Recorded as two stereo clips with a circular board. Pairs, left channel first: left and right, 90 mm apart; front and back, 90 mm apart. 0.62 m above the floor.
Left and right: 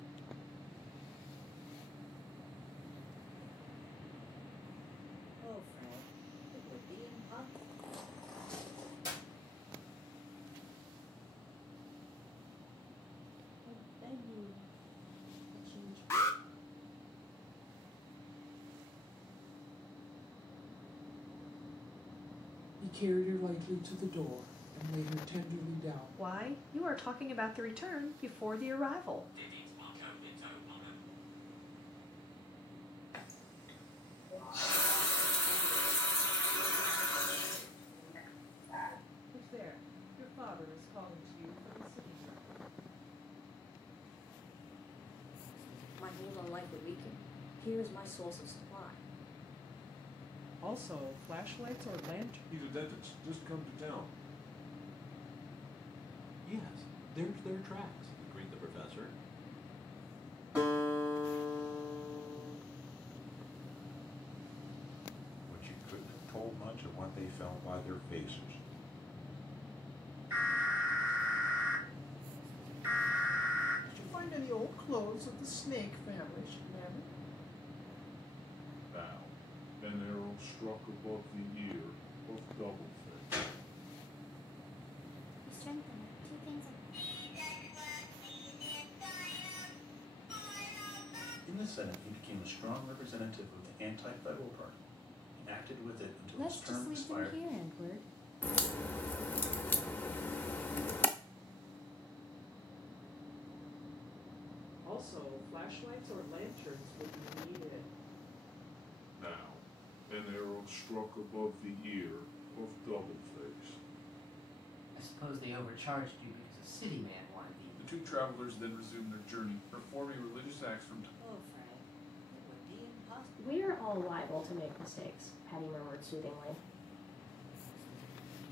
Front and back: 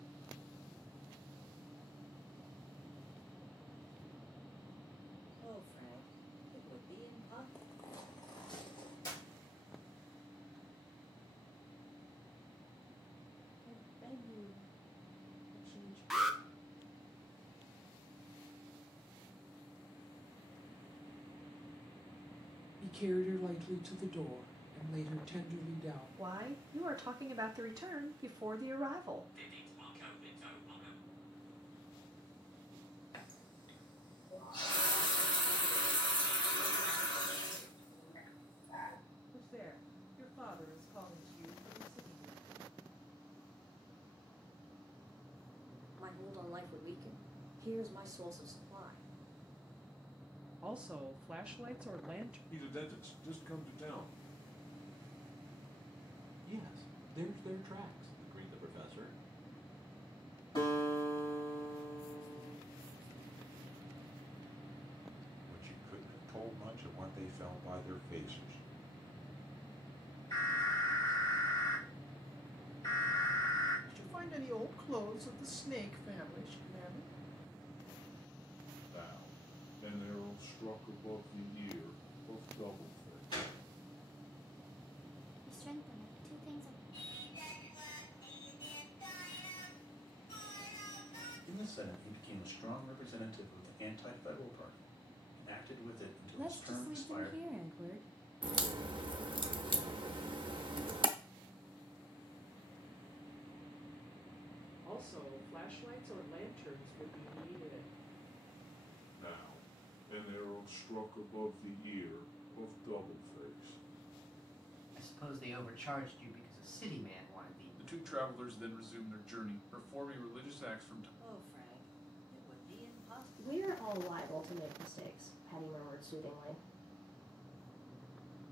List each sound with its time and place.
5.4 s a man speaking: 40° right, 2.5 m
7.5 s footsteps: 30° right, 0.6 m; by 8.9 s 15° left, 1.5 m
9.1 s a clap: 45° right, 2 m
13.7 s a woman speaking: 60° right, 0.8 m
16.1 s an alarm: 95° left, 0.6 m
22.8 s a woman speaking: 100° right, 1.4 m
26.2 s a woman speaking: 165° right, 1.0 m
29.4 s whispering: 85° right, 2 m
33.1 s a running tap: 30° left, 1.1 m
39.3 s a woman speaking: 70° right, 0.8 m
46.0 s a woman speaking: 140° left, 0.8 m
50.6 s a woman speaking: 120° right, 0.5 m
52.5 s a man speaking: 50° right, 1.0 m
56.5 s a man speaking: 165° right, 0.7 m
60.5 s a guitar: 20° right, 3 m
65.5 s a man speaking: 145° left, 1.0 m
70.3 s an alarm: 35° right, 2.5 m
73.9 s a man speaking: 85° left, 0.9 m
78.9 s a man speaking: 20° right, 3.5 m
83.3 s a gunshot: 25° right, 3.5 m
85.5 s a woman speaking: 75° left, 1.0 m
86.9 s singing: 5° right, 2.5 m
91.5 s a man speaking: 30° right, 3.5 m
96.4 s a woman speaking: 155° right, 0.7 m
98.4 s a crack: 160° left, 0.5 m
104.8 s a woman speaking: 70° right, 2 m
109.2 s a man speaking: 10° right, 3 m
115.0 s a man speaking: 80° right, 2 m
117.8 s a man speaking: 100° left, 1.1 m
121.2 s a man speaking: 85° right, 1.9 m
123.4 s a woman speaking: 25° left, 2.0 m